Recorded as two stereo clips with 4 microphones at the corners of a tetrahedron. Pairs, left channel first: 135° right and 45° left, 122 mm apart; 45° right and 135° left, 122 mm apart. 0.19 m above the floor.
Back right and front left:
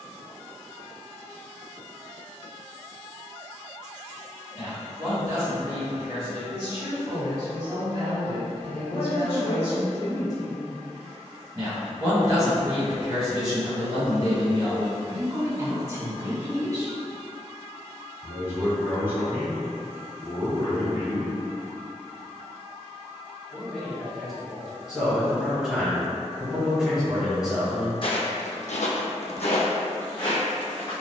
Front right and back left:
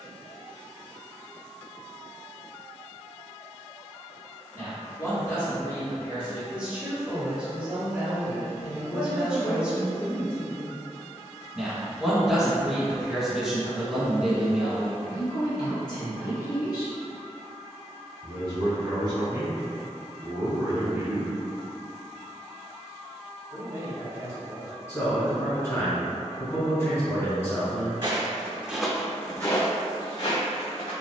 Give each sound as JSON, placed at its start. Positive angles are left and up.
{"t": 4.5, "sound": "a man speaking", "azimuth_deg": 5, "distance_m": 1.9}
{"t": 6.5, "sound": "a woman speaking", "azimuth_deg": 60, "distance_m": 1.9}
{"t": 8.8, "sound": "a woman speaking", "azimuth_deg": -120, "distance_m": 1.2}
{"t": 11.6, "sound": "a man speaking", "azimuth_deg": 55, "distance_m": 1.3}
{"t": 15.1, "sound": "a woman speaking", "azimuth_deg": -10, "distance_m": 1.4}
{"t": 18.2, "sound": "a man speaking", "azimuth_deg": 110, "distance_m": 1.9}
{"t": 23.5, "sound": "a man speaking", "azimuth_deg": 135, "distance_m": 1.4}
{"t": 24.9, "sound": "a man speaking", "azimuth_deg": -35, "distance_m": 1.0}
{"t": 28.0, "sound": "footsteps", "azimuth_deg": -175, "distance_m": 0.7}